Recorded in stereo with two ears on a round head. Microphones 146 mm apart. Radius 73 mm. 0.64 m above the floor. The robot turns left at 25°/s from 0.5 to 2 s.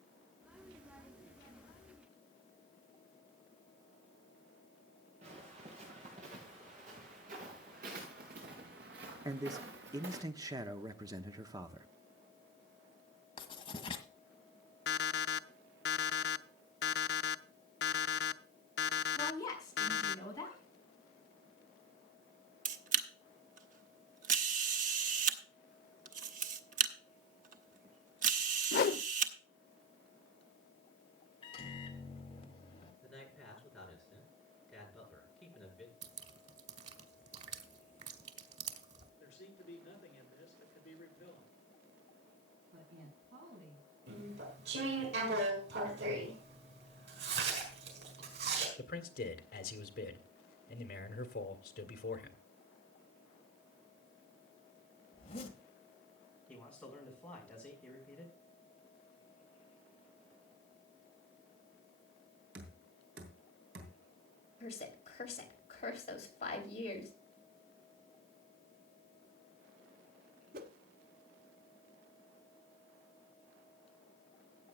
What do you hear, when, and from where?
5.2 s footsteps: 40° right (ahead or behind), 5.5 m; by 10.2 s 80° right, 3.5 m
9.2 s a man speaking: 25° right (ahead or behind), 1.0 m
13.4 s writing: 35° left (ahead or behind), 1.6 m
14.9 s an alarm clock: 75° left (ahead or behind), 0.6 m
19.2 s a woman speaking: 25° left (ahead or behind), 5 m
22.6 s a camera shutter: 50° right (ahead or behind), 1.0 m
28.7 s a whoosh: 60° left (ahead or behind), 0.5 m
31.4 s a microwave: 35° left (ahead or behind), 1.8 m
33.0 s a man speaking: 5° left (ahead or behind), 8 m
36.0 s dripping: 45° right (ahead or behind), 1.6 m
39.2 s a man speaking: 45° left (ahead or behind), 9 m
42.7 s a woman speaking: 70° right (ahead or behind), 6.5 m
44.1 s chewing: 75° right (ahead or behind), 5 m
48.8 s a man speaking: 60° left (ahead or behind), 2 m
55.1 s a zipper: 40° left (ahead or behind), 2 m
56.5 s a man speaking: 10° left (ahead or behind), 6.5 m
62.5 s knocking: 70° right (ahead or behind), 3 m
64.6 s a woman speaking: 40° left (ahead or behind), 4 m
70.5 s a whoosh: 60° right (ahead or behind), 1.0 m